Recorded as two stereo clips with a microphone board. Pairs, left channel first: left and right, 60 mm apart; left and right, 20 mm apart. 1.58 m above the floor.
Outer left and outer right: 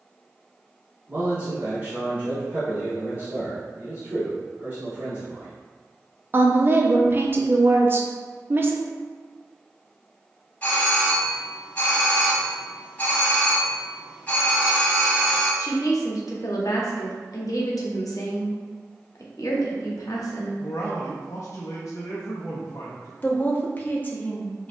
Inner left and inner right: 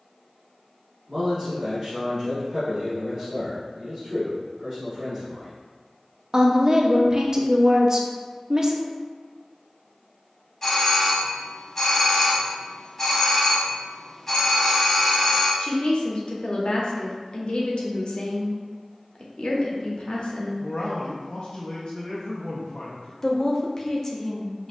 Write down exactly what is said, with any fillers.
Mullins, in fact, Sean judged Pepperly a Loretta Star. It is true. Personal friends of mine. On the lid were painted the words, Miss... She hastened to fill a basket and gave it to him, saying, I fear that if you pass an... Morality postulates that everyone fight. The wolf appeared to him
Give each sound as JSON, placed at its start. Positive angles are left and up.
{"t": 1.1, "sound": "a man speaking", "side_deg": -30, "distance_m": 1.4}
{"t": 6.3, "sound": "a woman speaking", "side_deg": -35, "distance_m": 0.5}
{"t": 10.6, "sound": "a doorbell", "side_deg": 25, "distance_m": 1.5}
{"t": 15.6, "sound": "a woman speaking", "side_deg": 65, "distance_m": 0.8}
{"t": 20.6, "sound": "a man speaking", "side_deg": 55, "distance_m": 0.5}
{"t": 23.2, "sound": "a woman speaking", "side_deg": 30, "distance_m": 0.7}